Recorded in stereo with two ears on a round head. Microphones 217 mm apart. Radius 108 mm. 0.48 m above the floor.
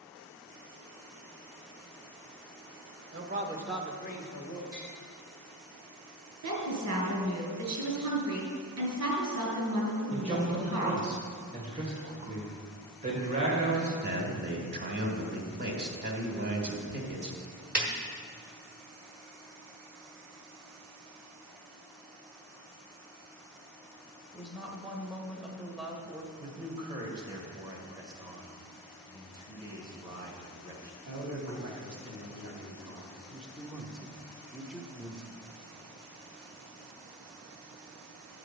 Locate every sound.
3.1 s a man speaking: 45° right (ahead or behind), 1.3 m; by 4.6 s 55° left (ahead or behind), 1.7 m
4.7 s tapping: 15° right (ahead or behind), 3.5 m
6.4 s a woman speaking: 70° right (ahead or behind), 3.5 m
10.1 s a man speaking: 30° right (ahead or behind), 2 m
14.0 s a man speaking: 45° right (ahead or behind), 1.7 m
17.8 s a snare drum: 10° right (ahead or behind), 1.4 m
24.3 s a woman speaking: 5° right (ahead or behind), 1.8 m
26.4 s a man speaking: 20° right (ahead or behind), 2 m
31.1 s a man speaking: 60° right (ahead or behind), 3 m
33.3 s a man speaking: 5° right (ahead or behind), 0.9 m